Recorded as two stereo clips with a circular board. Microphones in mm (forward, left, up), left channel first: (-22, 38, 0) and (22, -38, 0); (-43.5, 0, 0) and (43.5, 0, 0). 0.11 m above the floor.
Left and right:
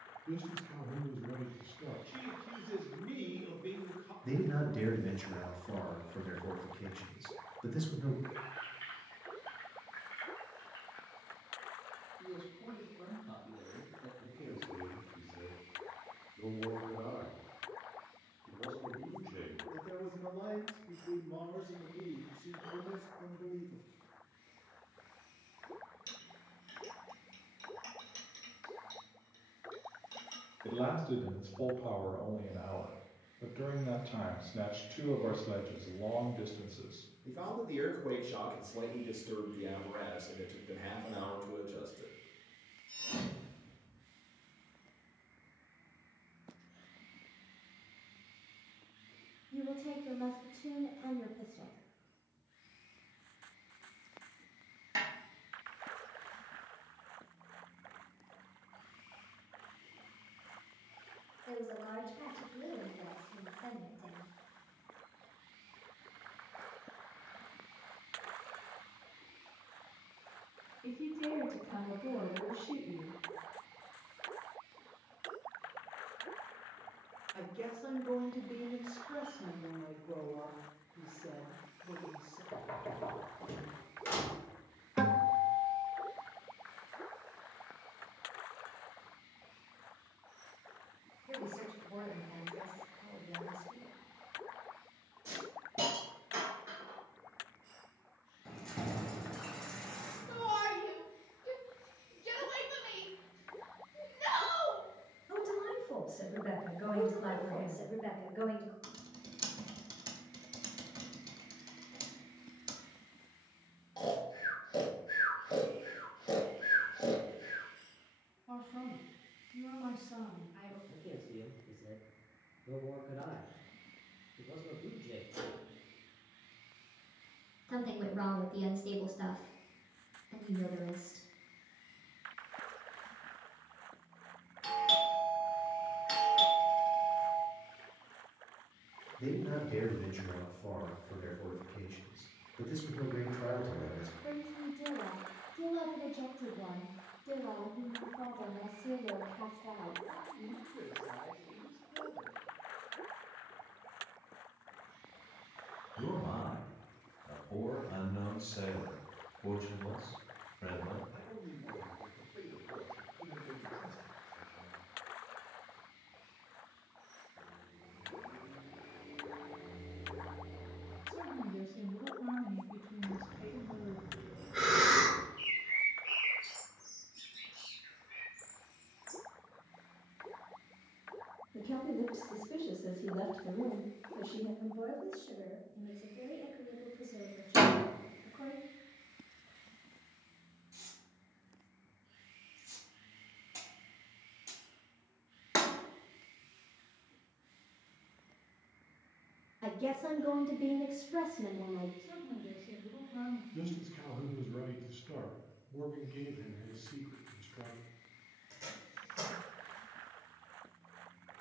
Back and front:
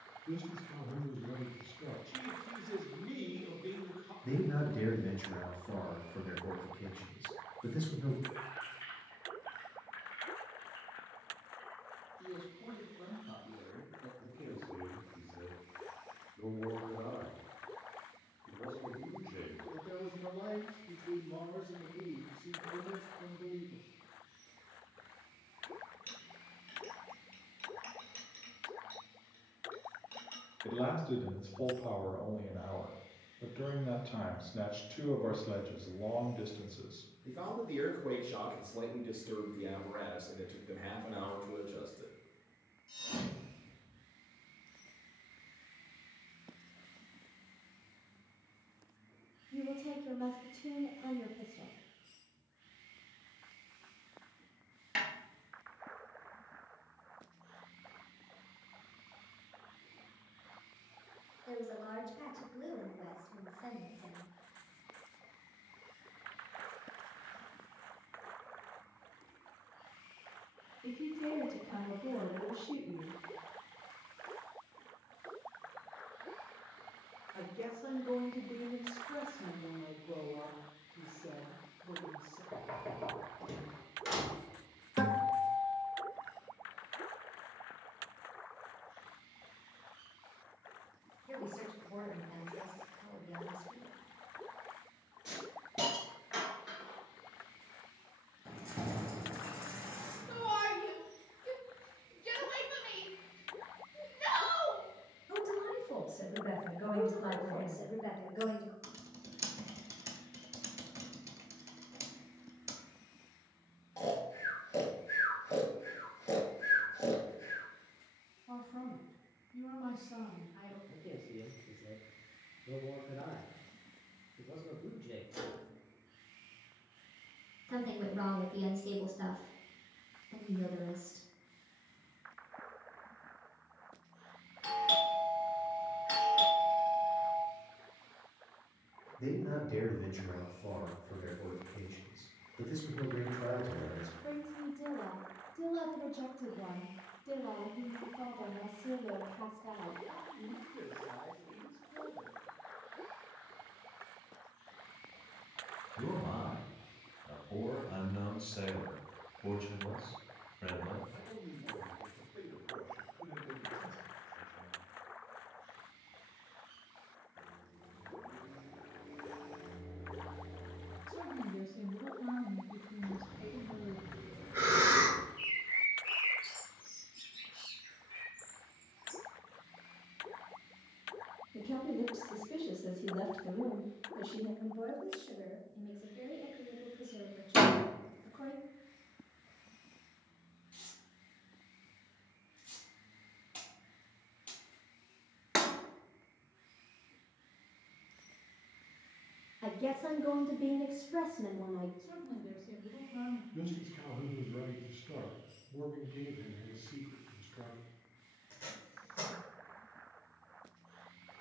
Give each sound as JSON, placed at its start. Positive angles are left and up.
{"t": 0.3, "sound": "a man speaking", "azimuth_deg": -105, "distance_m": 1.2}
{"t": 2.0, "sound": "a man speaking", "azimuth_deg": -85, "distance_m": 1.2}
{"t": 4.2, "sound": "a man speaking", "azimuth_deg": -135, "distance_m": 1.1}
{"t": 8.3, "sound": "keys jangling", "azimuth_deg": 150, "distance_m": 1.4}
{"t": 12.2, "sound": "a man speaking", "azimuth_deg": -120, "distance_m": 1.6}
{"t": 14.2, "sound": "a man speaking", "azimuth_deg": -55, "distance_m": 1.9}
{"t": 19.7, "sound": "a man speaking", "azimuth_deg": 120, "distance_m": 1.4}
{"t": 26.1, "sound": "a clink", "azimuth_deg": 115, "distance_m": 1.5}
{"t": 30.6, "sound": "a man speaking", "azimuth_deg": -110, "distance_m": 1.4}
{"t": 37.2, "sound": "a man speaking", "azimuth_deg": -50, "distance_m": 1.5}
{"t": 42.9, "sound": "a thud", "azimuth_deg": 145, "distance_m": 1.4}
{"t": 49.5, "sound": "a woman speaking", "azimuth_deg": -25, "distance_m": 1.7}
{"t": 55.0, "sound": "a snare drum", "azimuth_deg": -80, "distance_m": 1.2}
{"t": 61.5, "sound": "a woman speaking", "azimuth_deg": -90, "distance_m": 1.7}
{"t": 70.8, "sound": "a woman speaking", "azimuth_deg": -30, "distance_m": 1.4}
{"t": 77.3, "sound": "a woman speaking", "azimuth_deg": -125, "distance_m": 2.0}
{"t": 82.5, "sound": "knocking", "azimuth_deg": 85, "distance_m": 1.2}
{"t": 85.0, "sound": "a guitar", "azimuth_deg": -140, "distance_m": 0.5}
{"t": 91.3, "sound": "a woman speaking", "azimuth_deg": -115, "distance_m": 2.0}
{"t": 95.2, "sound": "a hiss", "azimuth_deg": -85, "distance_m": 1.5}
{"t": 98.5, "sound": "keys jangling", "azimuth_deg": 45, "distance_m": 1.1}
{"t": 100.3, "sound": "a shout", "azimuth_deg": 110, "distance_m": 1.4}
{"t": 105.3, "sound": "a woman speaking", "azimuth_deg": -165, "distance_m": 1.4}
{"t": 106.9, "sound": "a woman speaking", "azimuth_deg": -170, "distance_m": 1.6}
{"t": 108.8, "sound": "typing on a keyboard", "azimuth_deg": -45, "distance_m": 0.5}
{"t": 114.0, "sound": "snoring", "azimuth_deg": 130, "distance_m": 0.6}
{"t": 118.5, "sound": "a woman speaking", "azimuth_deg": -165, "distance_m": 1.8}
{"t": 120.9, "sound": "a man speaking", "azimuth_deg": -100, "distance_m": 1.6}
{"t": 125.3, "sound": "a microwave", "azimuth_deg": -85, "distance_m": 1.9}
{"t": 127.7, "sound": "a woman speaking", "azimuth_deg": 0, "distance_m": 1.5}
{"t": 134.6, "sound": "a doorbell", "azimuth_deg": 180, "distance_m": 1.6}
{"t": 139.2, "sound": "a man speaking", "azimuth_deg": 155, "distance_m": 1.9}
{"t": 144.2, "sound": "a woman speaking", "azimuth_deg": 155, "distance_m": 1.5}
{"t": 150.1, "sound": "a woman speaking", "azimuth_deg": -25, "distance_m": 1.1}
{"t": 156.0, "sound": "a man speaking", "azimuth_deg": 100, "distance_m": 1.6}
{"t": 161.1, "sound": "a man speaking", "azimuth_deg": -60, "distance_m": 1.9}
{"t": 167.4, "sound": "a microwave", "azimuth_deg": -85, "distance_m": 1.0}
{"t": 171.1, "sound": "a woman speaking", "azimuth_deg": -30, "distance_m": 1.5}
{"t": 173.0, "sound": "breathing", "azimuth_deg": 20, "distance_m": 0.8}
{"t": 175.4, "sound": "a bird", "azimuth_deg": 165, "distance_m": 1.7}
{"t": 181.5, "sound": "a woman speaking", "azimuth_deg": 140, "distance_m": 1.6}
{"t": 184.6, "sound": "a woman speaking", "azimuth_deg": -80, "distance_m": 1.4}
{"t": 187.5, "sound": "a door slam", "azimuth_deg": -100, "distance_m": 1.7}
{"t": 190.7, "sound": "tearing paper", "azimuth_deg": -105, "distance_m": 1.2}
{"t": 195.6, "sound": "breaking glass", "azimuth_deg": 90, "distance_m": 0.9}
{"t": 199.6, "sound": "a woman speaking", "azimuth_deg": -110, "distance_m": 1.4}
{"t": 202.0, "sound": "a woman speaking", "azimuth_deg": -165, "distance_m": 1.5}
{"t": 203.5, "sound": "a man speaking", "azimuth_deg": 40, "distance_m": 1.1}
{"t": 208.5, "sound": "tape being pulled", "azimuth_deg": -110, "distance_m": 1.5}